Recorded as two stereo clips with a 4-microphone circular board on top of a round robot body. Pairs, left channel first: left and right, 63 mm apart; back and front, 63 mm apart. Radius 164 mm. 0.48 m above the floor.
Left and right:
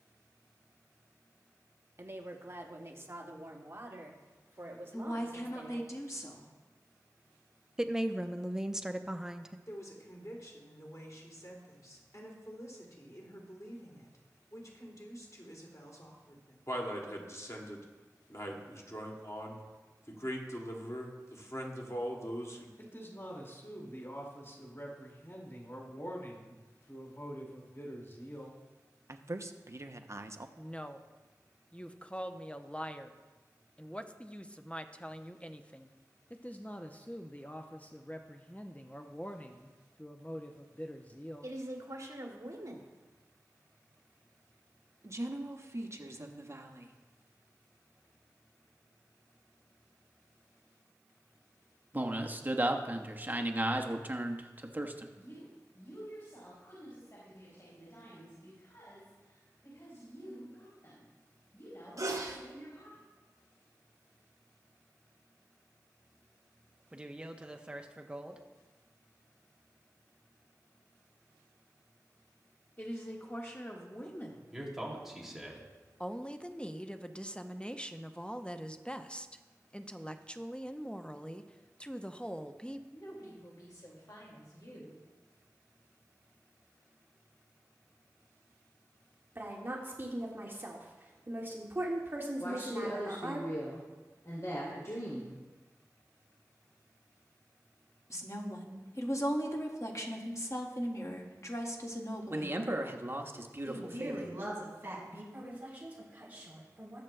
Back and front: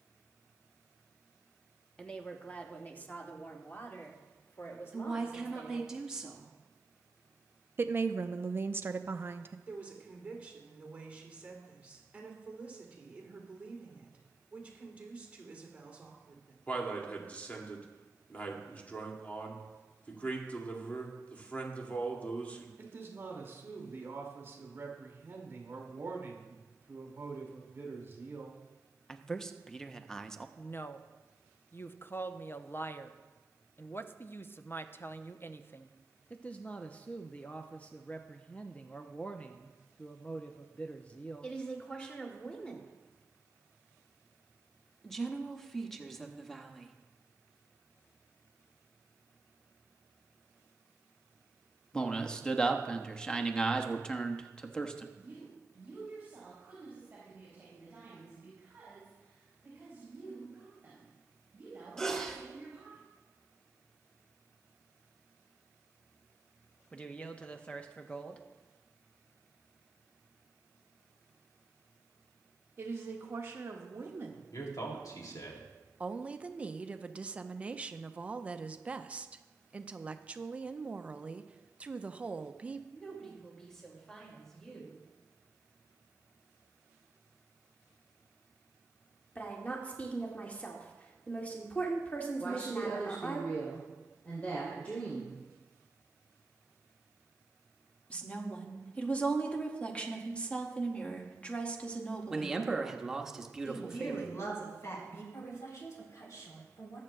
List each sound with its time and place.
2.0 s a woman speaking: 110° right, 1.4 m; by 5.9 s 140° right, 3 m
4.9 s a woman speaking: 75° left, 1.5 m
7.8 s a woman speaking: 15° right, 0.8 m
9.7 s a woman speaking: 65° left, 2.5 m
16.7 s a man speaking: 115° left, 2 m
22.8 s a man speaking: 45° left, 2.5 m
29.1 s a man speaking: 100° right, 0.9 m
30.6 s a woman speaking: 150° left, 0.8 m
36.3 s a man speaking: 130° left, 0.8 m
41.4 s a woman speaking: 110° right, 2 m
45.0 s a woman speaking: 95° right, 1.4 m
51.9 s a man speaking: 115° right, 1.2 m
55.2 s a woman speaking: 60° left, 5 m
62.0 s a sneeze: 105° right, 3.5 m
66.9 s a man speaking: 140° right, 0.9 m
72.8 s a woman speaking: 45° left, 1.5 m
74.5 s a man speaking: 175° right, 2.5 m
76.0 s a woman speaking: 35° left, 0.8 m
82.9 s a woman speaking: 100° left, 2 m
89.3 s a woman speaking: 125° right, 1.6 m
92.4 s a woman speaking: 115° left, 2.5 m
98.1 s a woman speaking: 115° left, 1.7 m
102.3 s a man speaking: 80° right, 1.3 m
103.7 s a woman speaking: 140° right, 4.5 m
105.3 s a woman speaking: 155° right, 3.5 m